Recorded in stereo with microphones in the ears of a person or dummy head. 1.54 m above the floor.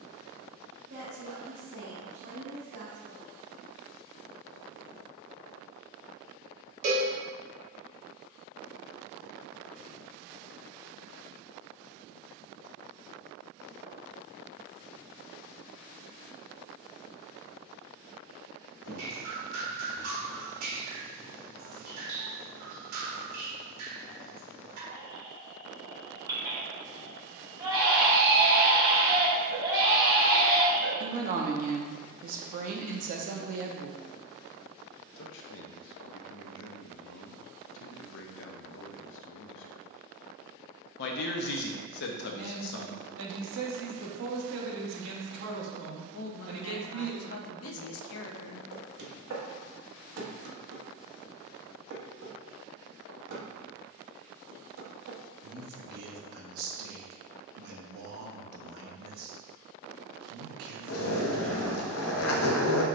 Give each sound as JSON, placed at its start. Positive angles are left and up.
{"t": 0.9, "sound": "a woman speaking", "side_deg": -70, "distance_m": 1.8}
{"t": 6.8, "sound": "a cowbell", "side_deg": -40, "distance_m": 0.9}
{"t": 18.8, "sound": "dripping", "side_deg": -85, "distance_m": 1.7}
{"t": 24.9, "sound": "a baby crying", "side_deg": -25, "distance_m": 1.9}
{"t": 31.0, "sound": "a woman speaking", "side_deg": -45, "distance_m": 0.7}
{"t": 35.2, "sound": "a man speaking", "side_deg": 65, "distance_m": 0.5}
{"t": 41.0, "sound": "a man speaking", "side_deg": 55, "distance_m": 0.6}
{"t": 42.4, "sound": "a man speaking", "side_deg": -65, "distance_m": 1.2}
{"t": 46.1, "sound": "a woman speaking", "side_deg": 80, "distance_m": 0.6}
{"t": 48.7, "sound": "knocking", "side_deg": -80, "distance_m": 0.9}
{"t": 55.4, "sound": "a man speaking", "side_deg": -60, "distance_m": 0.9}
{"t": 60.9, "sound": "a zipper", "side_deg": 75, "distance_m": 0.6}